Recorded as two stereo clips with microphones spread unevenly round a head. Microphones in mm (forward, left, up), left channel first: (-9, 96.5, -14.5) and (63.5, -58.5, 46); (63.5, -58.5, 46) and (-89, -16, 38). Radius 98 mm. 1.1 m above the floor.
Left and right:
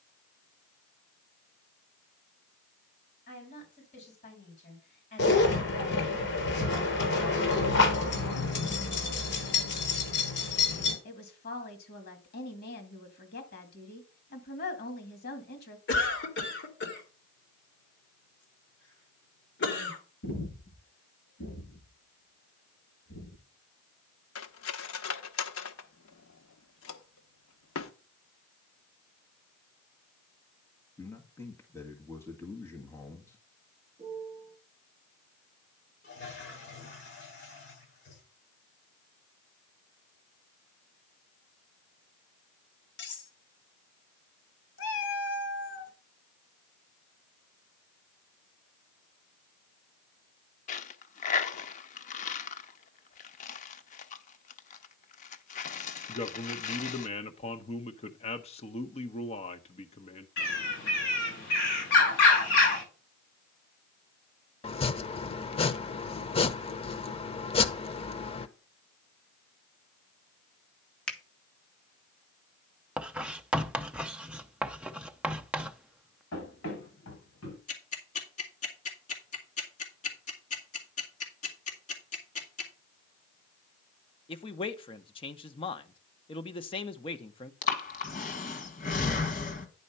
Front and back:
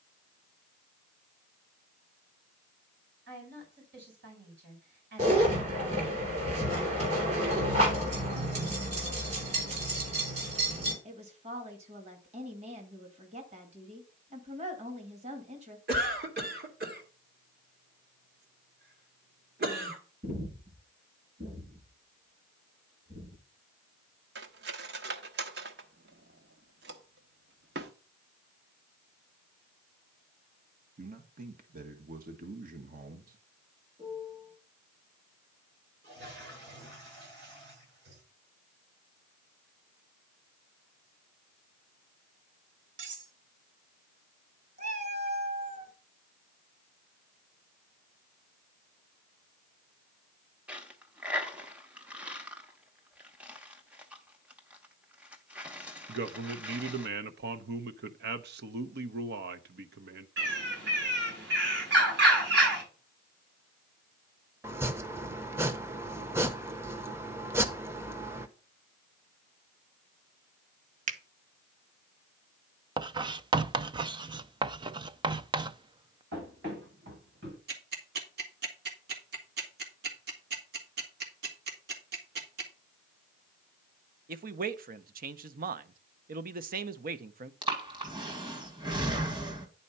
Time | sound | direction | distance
3.3 | a woman speaking | 165° left | 4.5 m
5.2 | a zipper | 110° left | 3.5 m
11.1 | a woman speaking | 115° left | 2 m
15.9 | a cough | 135° left | 2.5 m
20.2 | breathing | 120° left | 8.5 m
24.4 | cutlery clinking | 130° left | 0.9 m
31.0 | a man speaking | 175° right | 1.5 m
34.0 | a piano | 130° right | 1.7 m
36.0 | a toilet flushing | 140° left | 8 m
43.0 | cutlery clinking | 150° left | 1.8 m
44.8 | a cat meowing | 115° left | 1.1 m
50.7 | a dropped coin | 85° left | 0.5 m
56.1 | a man speaking | 170° left | 0.8 m
60.4 | a bird | 140° left | 5.5 m
64.6 | chopping | 95° left | 0.7 m
71.1 | a finger snap | 170° right | 1.0 m
73.0 | writing | 175° right | 0.5 m
76.3 | running footsteps | 140° left | 7.5 m
77.7 | ticking | 160° left | 2 m
84.3 | a man speaking | 160° left | 0.7 m
87.6 | breathing | 105° left | 1.6 m